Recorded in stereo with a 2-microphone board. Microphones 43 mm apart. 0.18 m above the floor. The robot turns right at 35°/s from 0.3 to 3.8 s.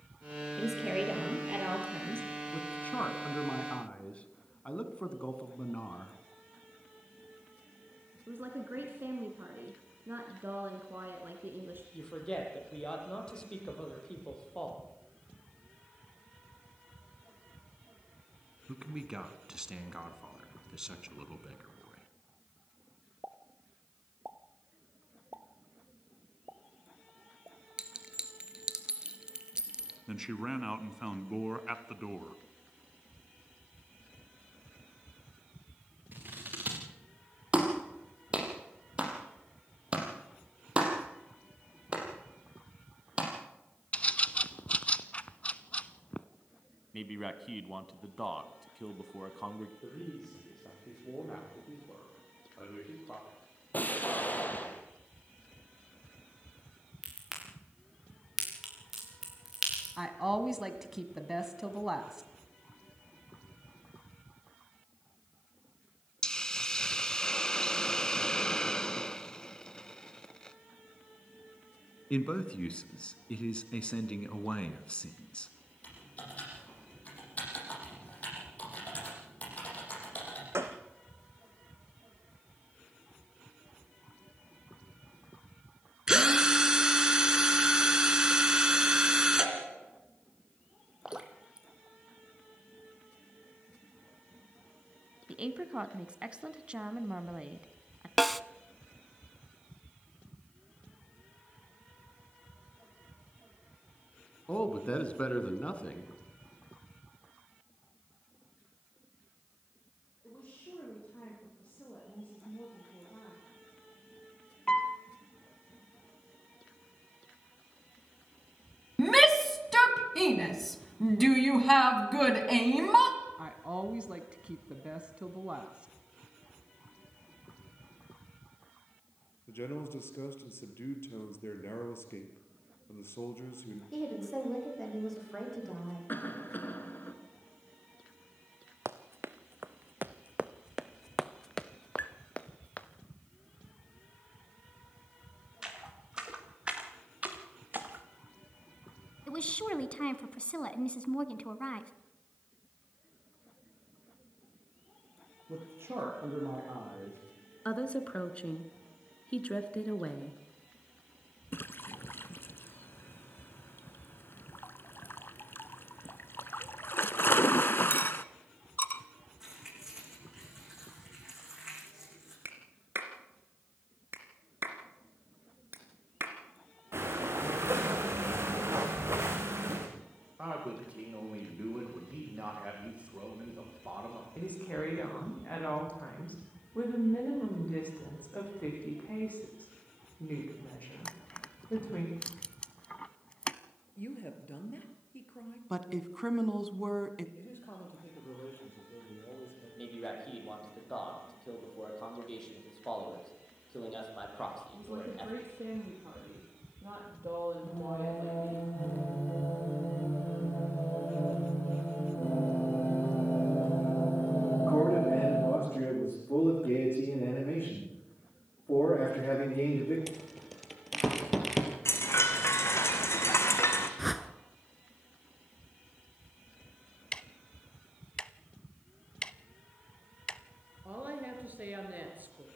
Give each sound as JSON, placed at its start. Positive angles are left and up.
{"t": 0.6, "sound": "a woman speaking", "azimuth_deg": -175, "distance_m": 5.0}
{"t": 2.5, "sound": "a man speaking", "azimuth_deg": 90, "distance_m": 2.0}
{"t": 8.3, "sound": "a woman speaking", "side_deg": -55, "distance_m": 2.0}
{"t": 11.9, "sound": "a woman speaking", "side_deg": 20, "distance_m": 5.5}
{"t": 18.7, "sound": "a man speaking", "side_deg": -15, "distance_m": 2.0}
{"t": 23.2, "sound": "a pop", "side_deg": -50, "distance_m": 1.2}
{"t": 27.8, "sound": "a clink", "side_deg": -20, "distance_m": 1.8}
{"t": 30.1, "sound": "a man speaking", "side_deg": -10, "distance_m": 1.4}
{"t": 36.1, "sound": "scissors", "side_deg": -45, "distance_m": 5.5}
{"t": 37.5, "sound": "a clap", "side_deg": -25, "distance_m": 4.5}
{"t": 43.9, "sound": "a bird", "side_deg": 30, "distance_m": 0.7}
{"t": 46.9, "sound": "a man speaking", "side_deg": 0, "distance_m": 1.1}
{"t": 49.8, "sound": "a man speaking", "side_deg": 10, "distance_m": 6.5}
{"t": 53.7, "sound": "an explosion", "side_deg": 40, "distance_m": 2.5}
{"t": 57.0, "sound": "a crack", "side_deg": -10, "distance_m": 6.0}
{"t": 60.0, "sound": "a woman speaking", "side_deg": -10, "distance_m": 1.5}
{"t": 66.2, "sound": "a hiss", "side_deg": 15, "distance_m": 0.6}
{"t": 72.1, "sound": "a man speaking", "side_deg": 25, "distance_m": 1.6}
{"t": 75.8, "sound": "typing on a keyboard", "side_deg": 35, "distance_m": 8.5}
{"t": 80.5, "sound": "a gunshot", "side_deg": -75, "distance_m": 2.5}
{"t": 86.1, "sound": "a drill", "side_deg": -15, "distance_m": 2.5}
{"t": 91.0, "sound": "dripping", "side_deg": -15, "distance_m": 2.0}
{"t": 95.3, "sound": "a woman speaking", "side_deg": -25, "distance_m": 1.3}
{"t": 98.2, "sound": "a snare drum", "side_deg": 0, "distance_m": 0.6}
{"t": 104.5, "sound": "a man speaking", "side_deg": 30, "distance_m": 2.0}
{"t": 110.2, "sound": "a woman speaking", "side_deg": 30, "distance_m": 6.5}
{"t": 114.7, "sound": "a piano", "side_deg": 25, "distance_m": 2.5}
{"t": 119.0, "sound": "a shout", "side_deg": 5, "distance_m": 1.5}
{"t": 123.4, "sound": "a woman speaking", "side_deg": -25, "distance_m": 1.2}
{"t": 129.5, "sound": "a man speaking", "side_deg": 70, "distance_m": 3.0}
{"t": 133.9, "sound": "a woman speaking", "side_deg": 5, "distance_m": 9.0}
{"t": 136.1, "sound": "a cough", "side_deg": 50, "distance_m": 2.5}
{"t": 138.8, "sound": "running footsteps", "side_deg": -75, "distance_m": 1.2}
{"t": 142.0, "sound": "tapping", "side_deg": 50, "distance_m": 1.4}
{"t": 145.6, "sound": "footsteps", "side_deg": -15, "distance_m": 5.5}
{"t": 149.3, "sound": "a woman speaking", "side_deg": 30, "distance_m": 1.2}
{"t": 155.5, "sound": "a man speaking", "side_deg": -70, "distance_m": 5.5}
{"t": 157.7, "sound": "a woman speaking", "side_deg": 30, "distance_m": 1.9}
{"t": 161.5, "sound": "a splash", "side_deg": 60, "distance_m": 0.5}
{"t": 167.9, "sound": "cutlery clinking", "side_deg": 50, "distance_m": 1.1}
{"t": 169.4, "sound": "keys jangling", "side_deg": -10, "distance_m": 10.0}
{"t": 172.4, "sound": "a clap", "side_deg": -65, "distance_m": 2.5}
{"t": 176.9, "sound": "breathing", "side_deg": -80, "distance_m": 4.0}
{"t": 180.4, "sound": "a man speaking", "side_deg": -30, "distance_m": 7.0}
{"t": 184.3, "sound": "a woman speaking", "side_deg": 35, "distance_m": 8.0}
{"t": 191.1, "sound": "crushing", "side_deg": 25, "distance_m": 0.7}
{"t": 194.0, "sound": "a woman speaking", "side_deg": 40, "distance_m": 3.0}
{"t": 195.7, "sound": "a woman speaking", "side_deg": -10, "distance_m": 1.4}
{"t": 197.4, "sound": "a man speaking", "side_deg": 55, "distance_m": 6.0}
{"t": 199.8, "sound": "a man speaking", "side_deg": 15, "distance_m": 7.0}
{"t": 204.7, "sound": "a woman speaking", "side_deg": -65, "distance_m": 6.5}
{"t": 207.6, "sound": "singing", "side_deg": 50, "distance_m": 6.5}
{"t": 214.6, "sound": "a man speaking", "side_deg": 55, "distance_m": 10.0}
{"t": 220.1, "sound": "a rattle", "side_deg": 0, "distance_m": 3.0}
{"t": 221.8, "sound": "a chime", "side_deg": 80, "distance_m": 2.0}
{"t": 224.0, "sound": "a whoosh", "side_deg": 0, "distance_m": 1.2}
{"t": 227.1, "sound": "ticking", "side_deg": 20, "distance_m": 0.7}
{"t": 230.8, "sound": "a woman speaking", "side_deg": -40, "distance_m": 4.0}